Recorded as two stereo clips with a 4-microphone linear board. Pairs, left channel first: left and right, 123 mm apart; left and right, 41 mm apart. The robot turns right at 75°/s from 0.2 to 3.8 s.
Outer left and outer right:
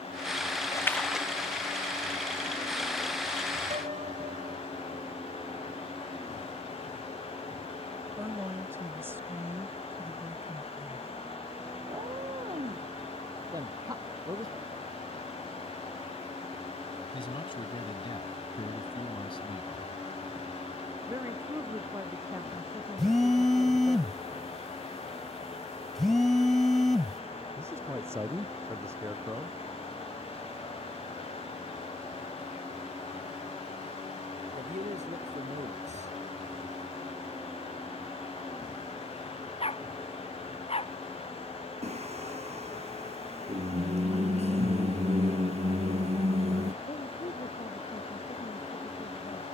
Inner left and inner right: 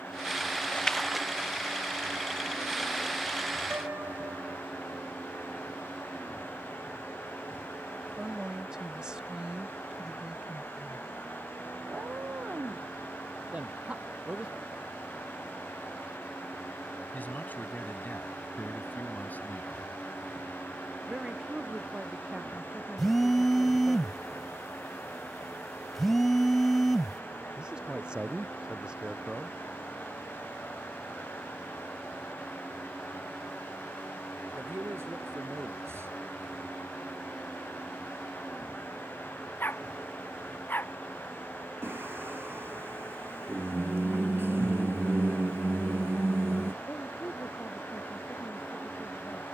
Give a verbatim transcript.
His much-regretted death occurred a few months later. Very true, replied the captain. This is quite exciting, said the Scarecrow. The viewers look for notice.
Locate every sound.
0.7 s a splash: 150° left; by 1.3 s 165° right
3.7 s a piano: 70° right (ahead or behind); by 4.6 s 65° right (ahead or behind)
8.2 s a woman speaking: 20° right (ahead or behind)
11.9 s a cat meowing: 50° right (ahead or behind)
13.5 s a man speaking: 30° right (ahead or behind)
17.1 s a man speaking: 45° left (ahead or behind)
21.1 s a woman speaking: 25° right (ahead or behind)
23.0 s a phone buzzing: centre (ahead or behind)
27.6 s a man speaking: 20° right (ahead or behind)
34.5 s a man speaking: 70° right (ahead or behind)
39.6 s a dog barking: 50° left (ahead or behind)
41.8 s singing: 60° right (ahead or behind)
46.8 s a woman speaking: 70° left (ahead or behind)